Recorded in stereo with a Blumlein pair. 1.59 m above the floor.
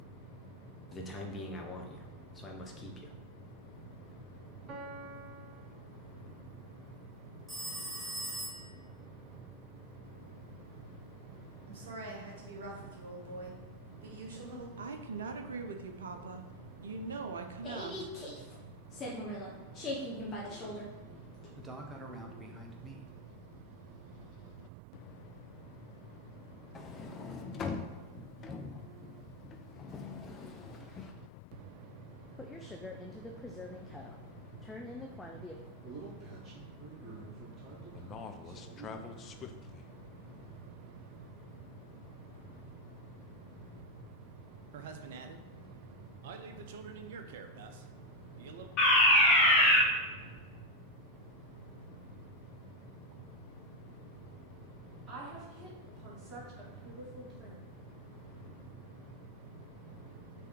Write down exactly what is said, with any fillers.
For the time being, I want you, so I must keep you. I'm sorry I had to be rough with you, old boy. The usual? I cannot agree with you, Papa. You know I cannot. Baby Keith, said Marilla, shaking him by the shoulder. The dog got around behind me. Put your sugar into the preserving kettle. Turn in the quantity of... A little patchy burger from time to time. The Nautilus traveled swiftly. Her husband added, I leave the children in your care, Bess. Be a little... I have hit upon such a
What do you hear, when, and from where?
0.9 s a man speaking: 20° left, 1.2 m
4.7 s a piano: 35° right, 1.1 m
7.5 s a phone ringing: 10° right, 1.6 m
11.7 s a woman speaking: 60° right, 2.0 m
14.8 s a woman speaking: 70° right, 0.7 m
17.6 s a woman speaking: 30° left, 1.3 m
21.6 s a man speaking: 10° right, 1.2 m
26.8 s a sliding door: 25° left, 0.6 m
32.4 s a woman speaking: 15° left, 0.6 m
35.8 s a man speaking: 25° right, 3 m
37.9 s a man speaking: 30° left, 0.6 m
44.7 s a man speaking: 55° right, 0.7 m
48.8 s a fire alarm: 35° left, 1.9 m
55.1 s a woman speaking: 25° right, 3 m